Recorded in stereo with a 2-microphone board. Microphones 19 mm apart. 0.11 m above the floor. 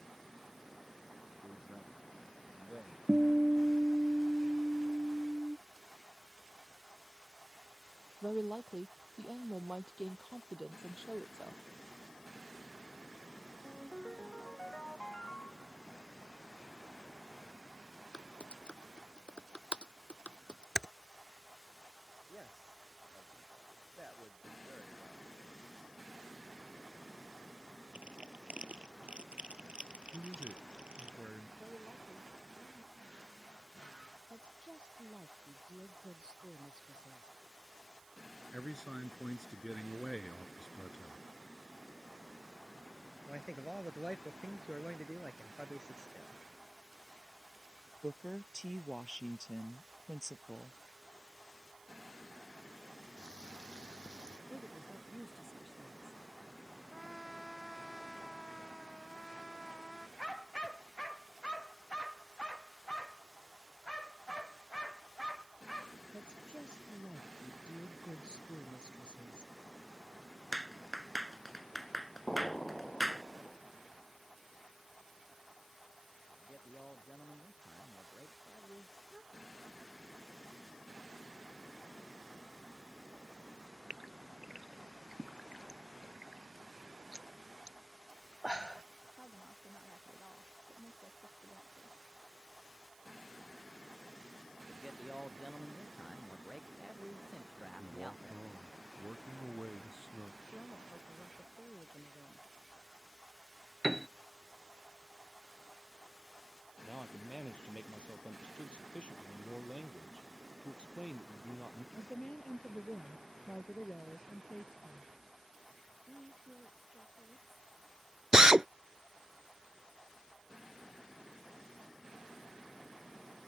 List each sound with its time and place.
1.4 s a man speaking: 10° right (ahead or behind)
3.1 s a guitar: 25° right (ahead or behind)
8.2 s a woman speaking: 40° left (ahead or behind)
13.6 s a ringtone: 75° left (ahead or behind)
18.1 s typing on a keyboard: 70° left (ahead or behind)
20.8 s typing on a keyboard: 30° left (ahead or behind)
22.3 s a man speaking: 30° right (ahead or behind)
27.9 s crushing: 65° right (ahead or behind)
30.1 s a man speaking: 25° left (ahead or behind)
31.6 s a woman speaking: 10° right (ahead or behind)
32.9 s a drawer: 50° left (ahead or behind)
34.3 s a woman speaking: 65° right (ahead or behind)
38.5 s a man speaking: 10° left (ahead or behind)
43.3 s a man speaking: 40° left (ahead or behind)
48.0 s a woman speaking: 30° left (ahead or behind)
53.2 s boiling: 40° left (ahead or behind)
54.5 s a woman speaking: 15° right (ahead or behind)
56.9 s a trumpet: 30° left (ahead or behind)
60.2 s a dog barking: 50° left (ahead or behind)
66.1 s a woman speaking: 50° left (ahead or behind)
70.5 s a clap: 10° left (ahead or behind)
72.3 s an explosion: 35° left (ahead or behind)
76.3 s a man speaking: 25° left (ahead or behind)
79.1 s a gasp: 40° right (ahead or behind)
83.9 s a gasp: 45° right (ahead or behind)
89.2 s a woman speaking: 5° left (ahead or behind)
94.6 s a man speaking: 30° left (ahead or behind)
97.8 s a man speaking: centre (ahead or behind)
100.4 s a woman speaking: 65° left (ahead or behind)
103.8 s a piano: centre (ahead or behind)
106.8 s a man speaking: 60° left (ahead or behind)
112.0 s a woman speaking: 40° left (ahead or behind)
116.0 s a woman speaking: 20° right (ahead or behind)
118.3 s a drill: 35° right (ahead or behind)